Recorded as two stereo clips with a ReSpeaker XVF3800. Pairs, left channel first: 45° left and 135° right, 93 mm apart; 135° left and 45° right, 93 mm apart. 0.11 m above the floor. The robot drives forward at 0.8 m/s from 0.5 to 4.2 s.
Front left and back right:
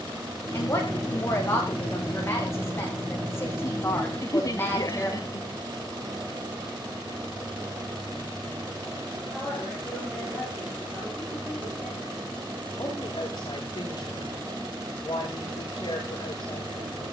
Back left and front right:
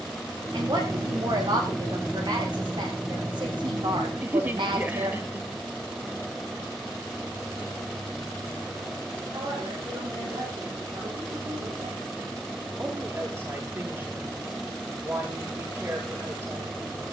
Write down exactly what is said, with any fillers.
And what could be more evocative of a dramatic suspense than the sixteen bars before the mad yeah. Miracle? Only outside finished one character outside.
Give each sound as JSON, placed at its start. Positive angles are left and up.
{"t": 0.5, "sound": "a woman speaking", "azimuth_deg": -10, "distance_m": 7.5}
{"t": 4.2, "sound": "a woman speaking", "azimuth_deg": 15, "distance_m": 1.6}
{"t": 9.3, "sound": "a woman speaking", "azimuth_deg": -60, "distance_m": 8.0}
{"t": 12.8, "sound": "a woman speaking", "azimuth_deg": 10, "distance_m": 9.5}